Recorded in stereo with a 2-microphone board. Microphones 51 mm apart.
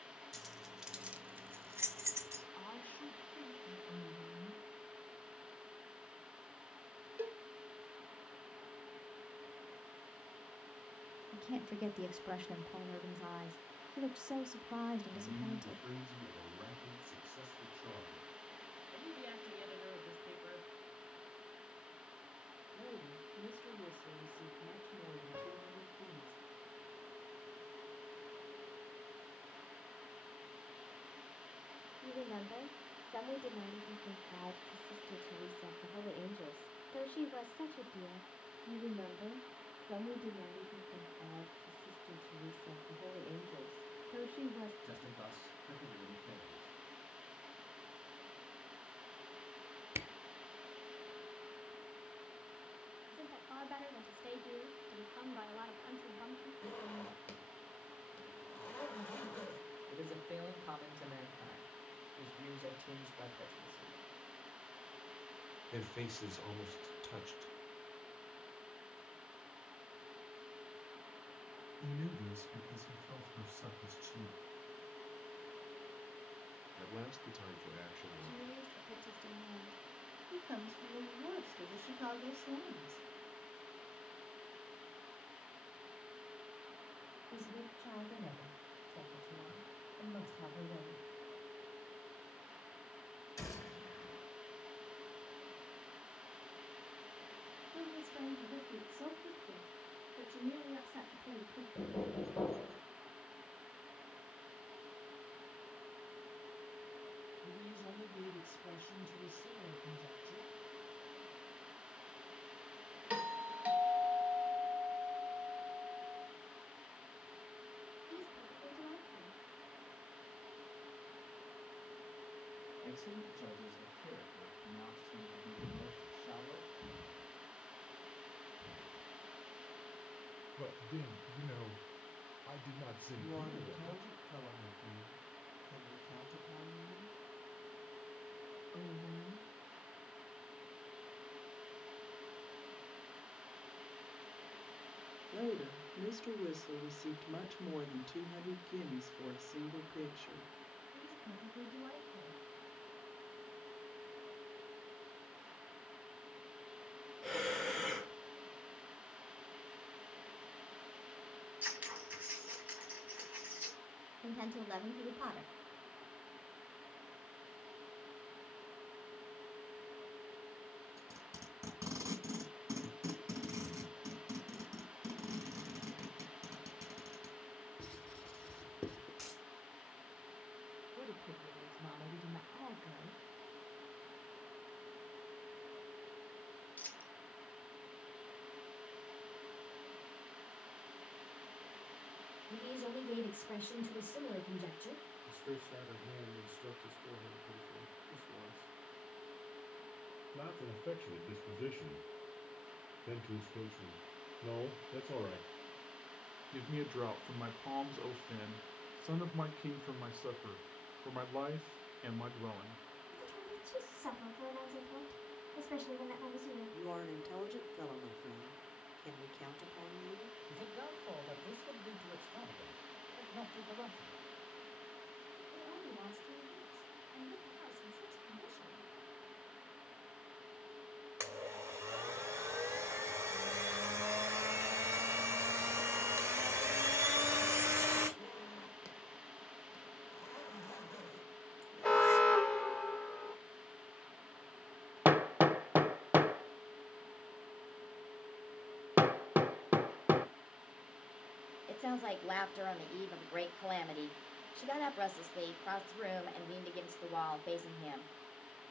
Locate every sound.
0.3 s keys jangling: 5° left (ahead or behind), 1.1 m; by 2.5 s 60° right (ahead or behind), 1.2 m
2.6 s a woman speaking: 30° left (ahead or behind), 0.8 m
3.9 s a woman speaking: 60° left (ahead or behind), 2 m
7.2 s a cowbell: 40° right (ahead or behind), 0.5 m
11.3 s a woman speaking: 15° right (ahead or behind), 0.7 m
15.1 s a man speaking: 25° right (ahead or behind), 3.5 m
18.9 s a woman speaking: 30° right (ahead or behind), 0.9 m
22.8 s a woman speaking: 30° left (ahead or behind), 1.6 m
25.3 s a piano: 40° right (ahead or behind), 0.5 m
32.0 s a woman speaking: 30° left (ahead or behind), 0.9 m
38.7 s a woman speaking: 25° right (ahead or behind), 0.8 m
44.8 s a man speaking: 25° right (ahead or behind), 3.5 m
50.0 s a camera shutter: 50° right (ahead or behind), 0.5 m
53.1 s a woman speaking: 25° right (ahead or behind), 0.9 m
56.6 s a zipper: 35° left (ahead or behind), 1.8 m
59.9 s a man speaking: 25° right (ahead or behind), 1.4 m
65.7 s a man speaking: centre (ahead or behind), 1.7 m
71.8 s a man speaking: 45° right (ahead or behind), 3.5 m
76.8 s a man speaking: 15° right (ahead or behind), 0.8 m
78.2 s a woman speaking: 25° left (ahead or behind), 0.8 m
80.3 s a woman speaking: 50° right (ahead or behind), 1.3 m
87.3 s a woman speaking: 55° left (ahead or behind), 3 m
93.4 s a gunshot: 80° left, 3.5 m
97.7 s a woman speaking: 35° right (ahead or behind), 1.5 m
101.8 s knocking: 60° left (ahead or behind), 0.8 m
107.4 s a woman speaking: 40° left (ahead or behind), 2.5 m
113.1 s a doorbell: 25° right (ahead or behind), 1.5 m
118.1 s a woman speaking: 70° left (ahead or behind), 3.5 m
122.8 s a man speaking: 70° left (ahead or behind), 3 m
125.6 s breathing: 70° left (ahead or behind), 0.8 m
130.6 s a man speaking: 30° left (ahead or behind), 1.2 m
133.2 s a woman speaking: 60° left (ahead or behind), 2.5 m
138.7 s a woman speaking: 25° left (ahead or behind), 0.8 m
145.3 s a woman speaking: 5° left (ahead or behind), 1.1 m
150.9 s a woman speaking: 35° right (ahead or behind), 3 m
157.2 s breathing: centre (ahead or behind), 1.8 m
161.6 s scissors: 30° right (ahead or behind), 2.5 m
164.2 s a woman speaking: 30° right (ahead or behind), 1.6 m
171.0 s tape being pulled: 70° right (ahead or behind), 3 m
177.8 s writing: 20° left (ahead or behind), 0.9 m
179.2 s a dropped coin: centre (ahead or behind), 2 m
181.0 s a woman speaking: 20° right (ahead or behind), 0.9 m
186.8 s a dropped coin: 30° left (ahead or behind), 1.2 m
192.5 s a woman speaking: 35° left (ahead or behind), 1.7 m
195.3 s a man speaking: 25° right (ahead or behind), 1.2 m
200.3 s a man speaking: 20° left (ahead or behind), 1.3 m
206.5 s a man speaking: 25° right (ahead or behind), 0.9 m
213.1 s a woman speaking: 25° right (ahead or behind), 3.5 m
216.7 s a woman speaking: 10° left (ahead or behind), 1.0 m
220.5 s a man speaking: 35° right (ahead or behind), 1.4 m
225.5 s a woman speaking: 45° right (ahead or behind), 3 m
231.2 s a blender: 50° right (ahead or behind), 2.0 m
238.2 s a zipper: 60° left (ahead or behind), 0.9 m
241.8 s an alarm: 15° left (ahead or behind), 1.3 m
245.1 s hammering: 35° right (ahead or behind), 0.6 m
251.7 s a woman speaking: 25° left (ahead or behind), 1.0 m